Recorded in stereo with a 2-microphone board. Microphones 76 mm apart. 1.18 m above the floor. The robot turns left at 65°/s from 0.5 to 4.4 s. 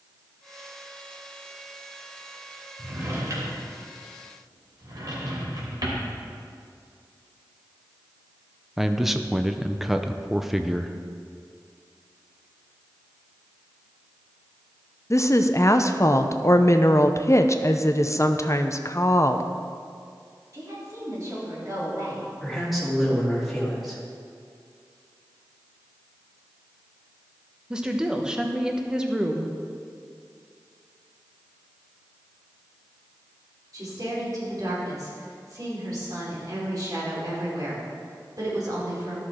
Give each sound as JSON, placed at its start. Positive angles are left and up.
{"t": 2.8, "sound": "a drawer", "side_deg": -15, "distance_m": 2.5}
{"t": 8.8, "sound": "a man speaking", "side_deg": -5, "distance_m": 0.5}
{"t": 15.1, "sound": "a woman speaking", "side_deg": 40, "distance_m": 0.5}
{"t": 20.5, "sound": "a woman speaking", "side_deg": -45, "distance_m": 3.5}
{"t": 22.4, "sound": "a man speaking", "side_deg": 0, "distance_m": 2.5}
{"t": 27.7, "sound": "a woman speaking", "side_deg": -10, "distance_m": 0.9}
{"t": 33.7, "sound": "a woman speaking", "side_deg": -55, "distance_m": 3.5}